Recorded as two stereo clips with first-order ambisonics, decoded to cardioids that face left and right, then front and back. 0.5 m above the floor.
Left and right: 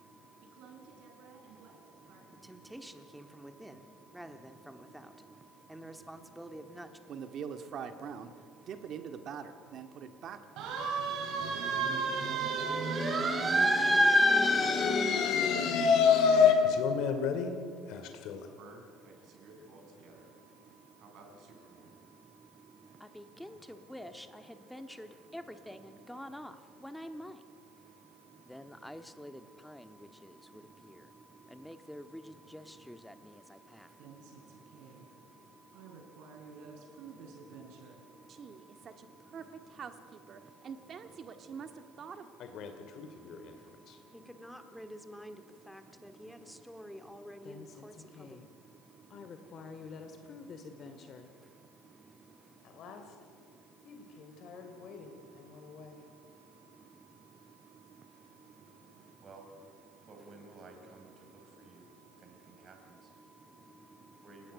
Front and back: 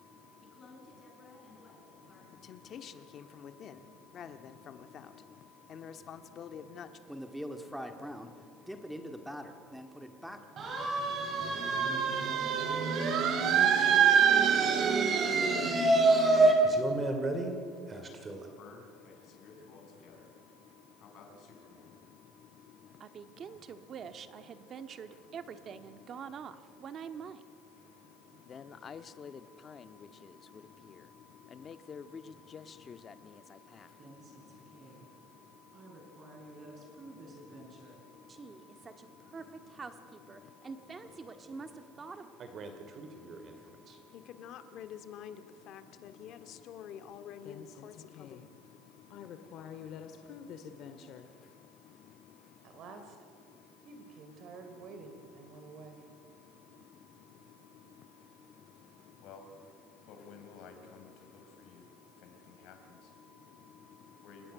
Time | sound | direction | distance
0.4 | a woman speaking | 60° right | 5.5 m
2.3 | a man speaking | 5° right | 1.1 m
7.1 | a man speaking | 90° right | 1.3 m
10.6 | a siren | 120° right | 4.5 m
16.6 | a man speaking | 105° left | 2 m
18.6 | a man speaking | 45° right | 5 m
23.0 | a woman speaking | 175° left | 0.9 m
28.5 | a man speaking | 5° left | 0.7 m
34.0 | a woman speaking | 115° right | 6 m
38.3 | a woman speaking | 120° right | 1.2 m
42.4 | a man speaking | 125° left | 2 m
44.1 | a woman speaking | straight ahead | 1.2 m
47.4 | a woman speaking | 35° left | 1.4 m
52.6 | a woman speaking | 135° left | 2.5 m
59.2 | a man speaking | 25° right | 3.5 m